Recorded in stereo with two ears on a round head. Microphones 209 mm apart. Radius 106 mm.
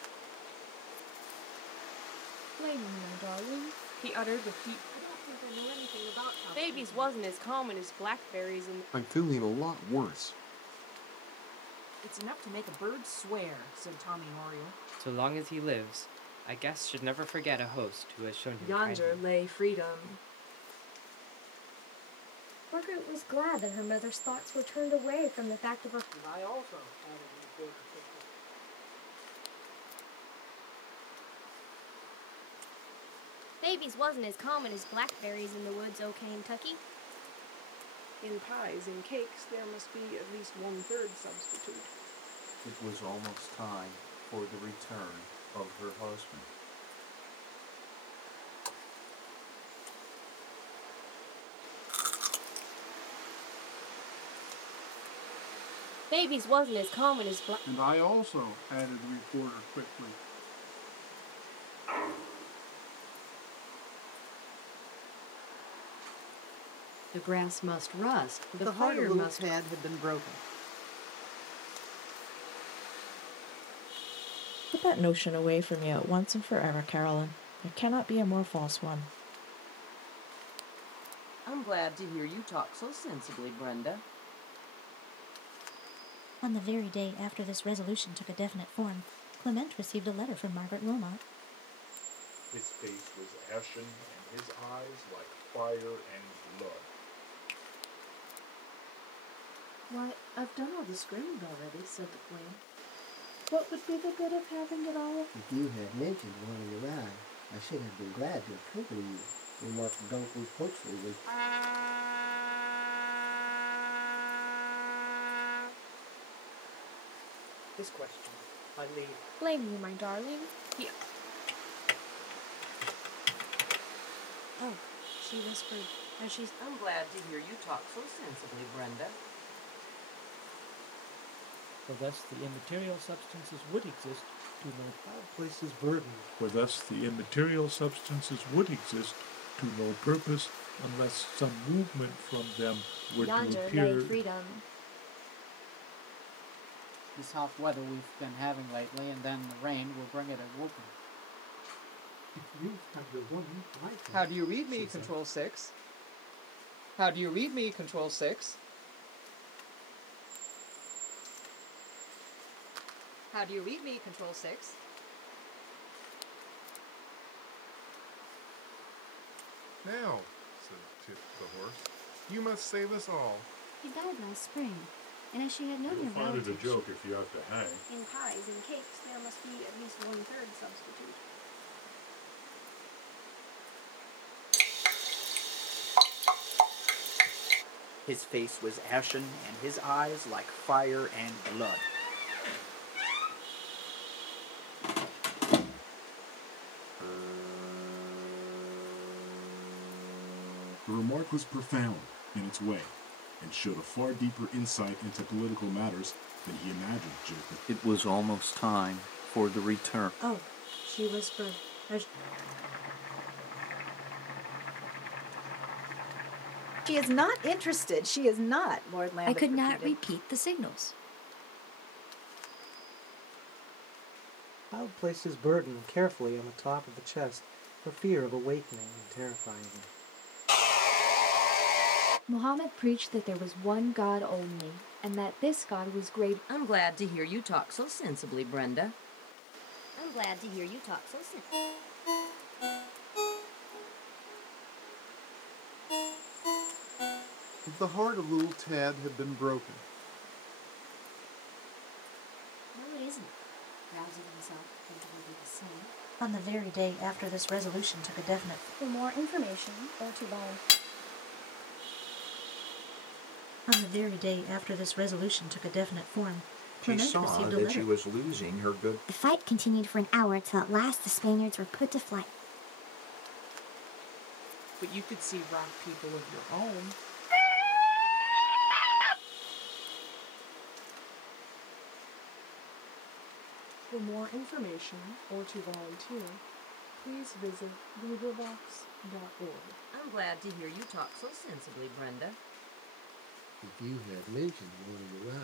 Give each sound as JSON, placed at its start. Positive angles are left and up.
{"t": 2.6, "sound": "a woman speaking", "side_deg": -30, "distance_m": 0.9}
{"t": 4.9, "sound": "a woman speaking", "side_deg": -50, "distance_m": 0.9}
{"t": 6.5, "sound": "a woman speaking", "side_deg": 0, "distance_m": 0.7}
{"t": 8.9, "sound": "a man speaking", "side_deg": 15, "distance_m": 0.6}
{"t": 12.0, "sound": "a woman speaking", "side_deg": -15, "distance_m": 1.1}
{"t": 15.0, "sound": "a man speaking", "side_deg": -35, "distance_m": 0.5}
{"t": 18.6, "sound": "a woman speaking", "side_deg": 55, "distance_m": 1.3}
{"t": 22.7, "sound": "a woman speaking", "side_deg": 35, "distance_m": 1.4}
{"t": 26.1, "sound": "a man speaking", "side_deg": 10, "distance_m": 1.5}
{"t": 33.6, "sound": "a woman speaking", "side_deg": 50, "distance_m": 0.5}
{"t": 38.2, "sound": "a woman speaking", "side_deg": -35, "distance_m": 0.6}
{"t": 42.6, "sound": "a man speaking", "side_deg": 10, "distance_m": 1.8}
{"t": 48.6, "sound": "a splash", "side_deg": 5, "distance_m": 1.5}
{"t": 51.9, "sound": "chewing", "side_deg": -10, "distance_m": 0.5}
{"t": 56.1, "sound": "a woman speaking", "side_deg": -20, "distance_m": 0.7}
{"t": 57.7, "sound": "a man speaking", "side_deg": 70, "distance_m": 1.0}
{"t": 61.9, "sound": "a clunk", "side_deg": 0, "distance_m": 1.5}
{"t": 67.1, "sound": "a woman speaking", "side_deg": 50, "distance_m": 0.6}
{"t": 68.5, "sound": "a man speaking", "side_deg": -15, "distance_m": 0.7}
{"t": 74.7, "sound": "a woman speaking", "side_deg": 25, "distance_m": 0.5}
{"t": 81.5, "sound": "a woman speaking", "side_deg": 15, "distance_m": 0.8}
{"t": 86.4, "sound": "a woman speaking", "side_deg": 25, "distance_m": 0.6}
{"t": 92.5, "sound": "a man speaking", "side_deg": 5, "distance_m": 1.6}
{"t": 97.5, "sound": "a finger snap", "side_deg": 80, "distance_m": 1.0}
{"t": 99.9, "sound": "a woman speaking", "side_deg": 10, "distance_m": 1.4}
{"t": 105.3, "sound": "a man speaking", "side_deg": 15, "distance_m": 1.8}
{"t": 111.3, "sound": "a trumpet", "side_deg": -55, "distance_m": 1.4}
{"t": 117.8, "sound": "a man speaking", "side_deg": 15, "distance_m": 1.6}
{"t": 119.4, "sound": "a woman speaking", "side_deg": -5, "distance_m": 0.6}
{"t": 121.0, "sound": "typing on a keyboard", "side_deg": 50, "distance_m": 1.4}
{"t": 124.6, "sound": "a woman speaking", "side_deg": -30, "distance_m": 0.6}
{"t": 126.6, "sound": "a woman speaking", "side_deg": 5, "distance_m": 1.6}
{"t": 131.9, "sound": "a man speaking", "side_deg": -30, "distance_m": 0.7}
{"t": 135.1, "sound": "a man speaking", "side_deg": -30, "distance_m": 0.9}
{"t": 136.4, "sound": "a man speaking", "side_deg": 55, "distance_m": 0.7}
{"t": 143.2, "sound": "a woman speaking", "side_deg": 20, "distance_m": 1.0}
{"t": 147.2, "sound": "a man speaking", "side_deg": -15, "distance_m": 1.1}
{"t": 152.3, "sound": "a man speaking", "side_deg": -45, "distance_m": 1.3}
{"t": 154.1, "sound": "a woman speaking", "side_deg": -15, "distance_m": 0.5}
{"t": 157.0, "sound": "a woman speaking", "side_deg": -20, "distance_m": 0.9}
{"t": 163.3, "sound": "a woman speaking", "side_deg": -60, "distance_m": 1.0}
{"t": 169.8, "sound": "a man speaking", "side_deg": -50, "distance_m": 0.7}
{"t": 173.8, "sound": "a woman speaking", "side_deg": 35, "distance_m": 0.9}
{"t": 175.9, "sound": "a man speaking", "side_deg": 60, "distance_m": 1.6}
{"t": 177.9, "sound": "a woman speaking", "side_deg": 75, "distance_m": 1.2}
{"t": 184.5, "sound": "dripping", "side_deg": -30, "distance_m": 1.0}
{"t": 188.1, "sound": "a man speaking", "side_deg": -10, "distance_m": 0.9}
{"t": 191.4, "sound": "a squeak", "side_deg": 25, "distance_m": 1.0}
{"t": 197.0, "sound": "a piano", "side_deg": -60, "distance_m": 1.3}
{"t": 200.9, "sound": "a man speaking", "side_deg": 60, "distance_m": 1.8}
{"t": 207.7, "sound": "a man speaking", "side_deg": 10, "distance_m": 0.5}
{"t": 210.2, "sound": "a woman speaking", "side_deg": -10, "distance_m": 1.5}
{"t": 212.1, "sound": "boiling", "side_deg": 40, "distance_m": 1.4}
{"t": 216.9, "sound": "a woman speaking", "side_deg": 0, "distance_m": 0.9}
{"t": 219.3, "sound": "a woman speaking", "side_deg": 40, "distance_m": 0.8}
{"t": 224.7, "sound": "a man speaking", "side_deg": -15, "distance_m": 0.7}
{"t": 230.5, "sound": "sawing", "side_deg": 40, "distance_m": 0.5}
{"t": 232.3, "sound": "a woman speaking", "side_deg": -5, "distance_m": 1.1}
{"t": 236.5, "sound": "a woman speaking", "side_deg": 45, "distance_m": 0.6}
{"t": 240.0, "sound": "a woman speaking", "side_deg": 30, "distance_m": 0.6}
{"t": 241.5, "sound": "a ringtone", "side_deg": 25, "distance_m": 0.9}
{"t": 247.7, "sound": "a man speaking", "side_deg": -15, "distance_m": 0.7}
{"t": 252.7, "sound": "a woman speaking", "side_deg": 65, "distance_m": 1.4}
{"t": 256.2, "sound": "a woman speaking", "side_deg": 15, "distance_m": 1.7}
{"t": 258.8, "sound": "a woman speaking", "side_deg": -10, "distance_m": 1.1}
{"t": 260.7, "sound": "hammering", "side_deg": 50, "distance_m": 0.5}
{"t": 263.7, "sound": "a woman speaking", "side_deg": -50, "distance_m": 1.6}
{"t": 266.8, "sound": "a man speaking", "side_deg": -40, "distance_m": 1.5}
{"t": 269.1, "sound": "a woman speaking", "side_deg": 50, "distance_m": 0.6}
{"t": 274.8, "sound": "a woman speaking", "side_deg": 40, "distance_m": 1.0}
{"t": 277.3, "sound": "a scream", "side_deg": 5, "distance_m": 0.7}
{"t": 283.9, "sound": "a woman speaking", "side_deg": 20, "distance_m": 1.6}
{"t": 289.9, "sound": "a woman speaking", "side_deg": -55, "distance_m": 0.7}
{"t": 293.6, "sound": "a man speaking", "side_deg": -40, "distance_m": 0.7}